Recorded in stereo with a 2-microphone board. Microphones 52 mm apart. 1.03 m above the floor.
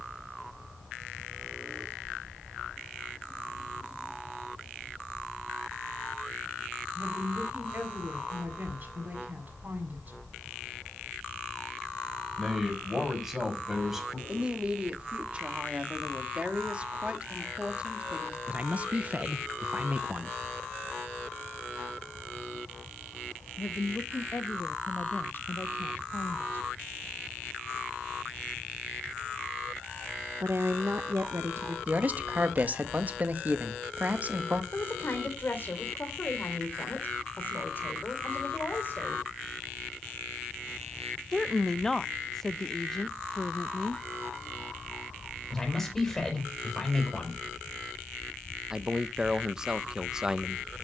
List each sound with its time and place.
7.0 s a woman speaking: 35° right (ahead or behind), 7 m
12.4 s a man speaking: 5° right (ahead or behind), 5.5 m
14.3 s a woman speaking: 25° right (ahead or behind), 1.7 m
18.5 s a man speaking: 30° right (ahead or behind), 0.7 m
23.6 s a woman speaking: 40° left (ahead or behind), 0.8 m
30.4 s a woman speaking: 60° right (ahead or behind), 0.8 m
31.9 s a man speaking: 35° right (ahead or behind), 1.5 m
34.7 s a woman speaking: 40° left (ahead or behind), 3.5 m
41.3 s a woman speaking: 10° left (ahead or behind), 0.6 m
45.5 s a man speaking: 10° left (ahead or behind), 5 m
48.7 s a man speaking: 15° right (ahead or behind), 0.6 m